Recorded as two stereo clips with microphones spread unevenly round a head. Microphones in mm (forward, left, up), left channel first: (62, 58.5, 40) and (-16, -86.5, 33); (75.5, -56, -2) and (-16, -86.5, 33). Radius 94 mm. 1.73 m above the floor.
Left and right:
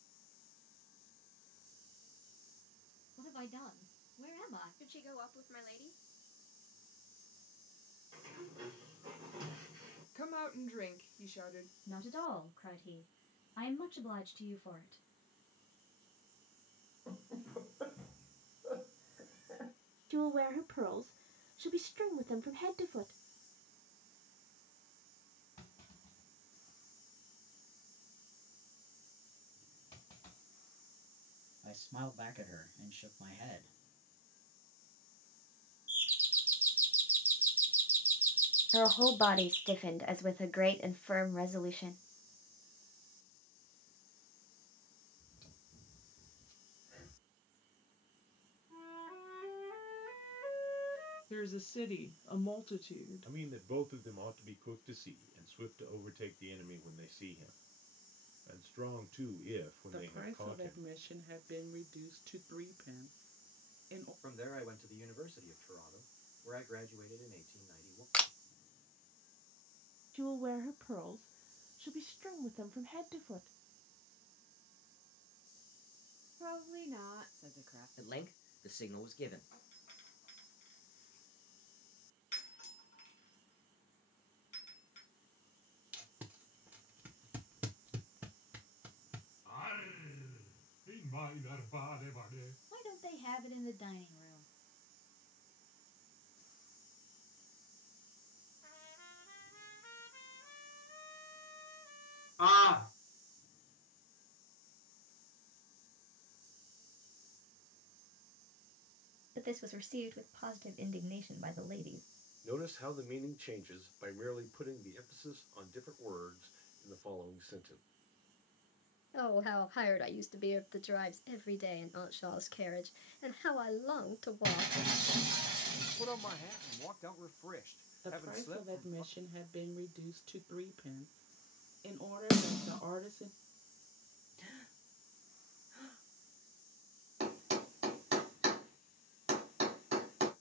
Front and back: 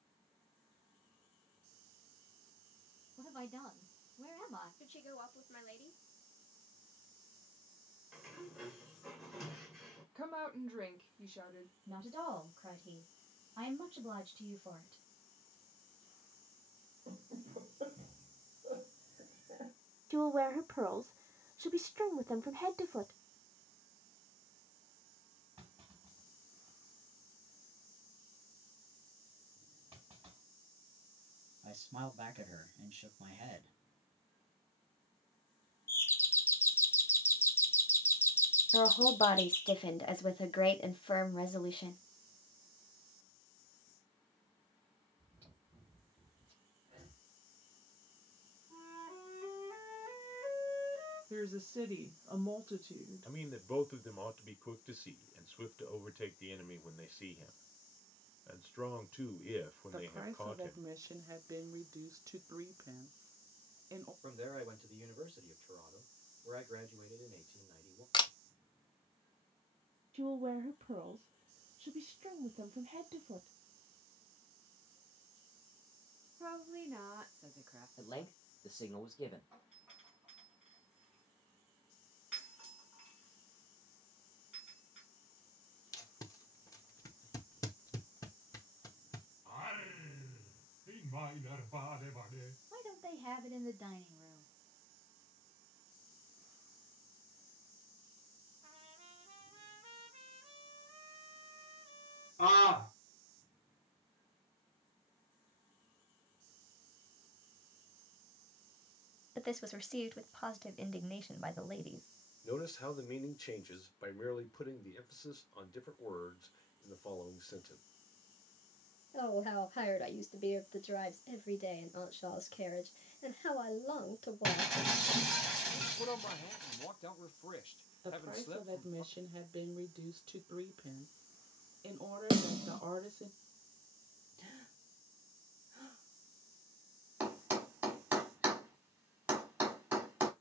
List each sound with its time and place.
3.2 s a woman speaking: 115° left, 1.2 m
4.8 s a woman speaking: 30° left, 1.2 m
8.1 s a sliding door: 145° right, 1.4 m
10.2 s a woman speaking: 115° left, 1.3 m
11.9 s a woman speaking: 125° left, 2.5 m
17.1 s laughter: 150° left, 0.8 m
20.1 s a woman speaking: 90° right, 0.7 m
25.6 s a clunk: 135° left, 3.5 m
31.6 s a man speaking: 175° right, 1.3 m
35.9 s a doorbell: 40° right, 1.0 m
38.7 s a woman speaking: 20° right, 1.2 m
45.2 s chewing: 130° left, 2.5 m
46.9 s breathing: 145° left, 1.1 m
48.7 s a flute: 155° left, 2.0 m
51.3 s a woman speaking: 125° left, 1.0 m
53.2 s a man speaking: 60° right, 1.0 m
59.9 s a woman speaking: 145° right, 0.6 m
64.2 s a man speaking: 145° left, 2.5 m
68.1 s a camera shutter: 20° right, 0.7 m
70.1 s a woman speaking: 160° left, 0.6 m
76.4 s a woman speaking: 175° left, 0.7 m
78.0 s a man speaking: 100° left, 0.9 m
79.5 s a doorbell: 115° left, 2 m
85.9 s tape being pulled: 35° right, 1.3 m
89.5 s singing: 130° left, 3 m
92.7 s a woman speaking: 125° left, 1.0 m
98.6 s a trumpet: 140° left, 3 m
102.4 s a scream: 60° left, 1.2 m
109.3 s a woman speaking: 80° right, 1.0 m
112.4 s a man speaking: 35° right, 1.7 m
119.1 s a woman speaking: 50° left, 0.7 m
124.4 s breaking glass: 135° right, 1.6 m
125.9 s a man speaking: 10° right, 0.9 m
128.0 s a woman speaking: straight behind, 1.0 m
132.3 s a snare drum: 150° left, 0.6 m
134.3 s a gasp: 155° left, 1.6 m
137.2 s a thud: 155° right, 1.5 m